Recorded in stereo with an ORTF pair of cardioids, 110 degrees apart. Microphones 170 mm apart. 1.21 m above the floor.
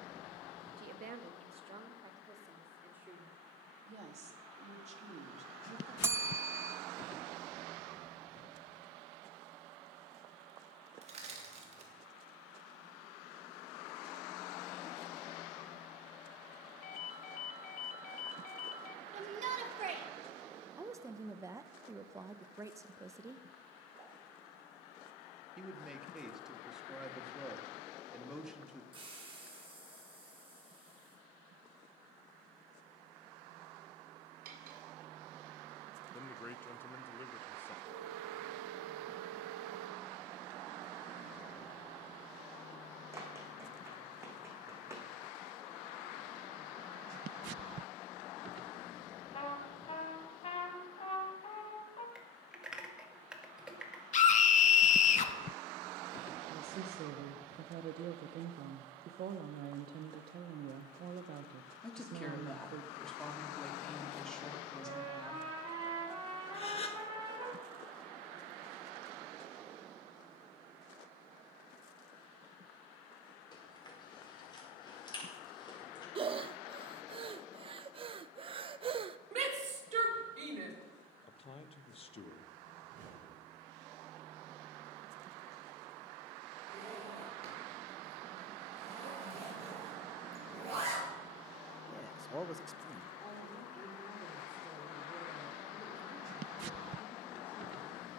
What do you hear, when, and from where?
0.8 s a woman speaking: 65° right, 1.2 m; by 3.4 s 5° right, 3 m
3.9 s a woman speaking: 40° right, 2.5 m
6.0 s a bell: 15° right, 0.7 m
11.0 s crushing: 40° right, 3 m
16.8 s a ringtone: 60° left, 1.0 m
19.1 s a shout: 45° right, 3.5 m
20.8 s a woman speaking: 15° right, 0.8 m
24.0 s a pop: 45° right, 7.5 m
25.6 s a man speaking: 5° right, 1.8 m
28.9 s a hiss: 30° right, 5 m
34.5 s cutlery clinking: 60° right, 2 m
36.1 s a man speaking: 15° left, 0.6 m
37.9 s a phone ringing: 35° right, 1.9 m
43.1 s running footsteps: 15° right, 4 m
49.3 s a trumpet: 35° left, 2.5 m
52.1 s typing on a keyboard: 5° right, 2 m
54.1 s a scream: 45° left, 1.6 m
56.5 s a woman speaking: 65° right, 0.9 m
61.8 s a woman speaking: 5° left, 2.5 m
64.8 s a trumpet: 25° right, 4 m
66.5 s a gasp: 35° left, 1.1 m
73.5 s chewing: 25° left, 4.5 m
76.2 s breathing: 30° right, 0.6 m
79.3 s a shout: 40° right, 4 m
81.2 s a man speaking: 35° left, 1.2 m
82.8 s a whoosh: 55° right, 4 m
86.7 s a zipper: 35° right, 6 m
91.9 s a man speaking: straight ahead, 0.6 m
93.2 s a woman speaking: 10° left, 4 m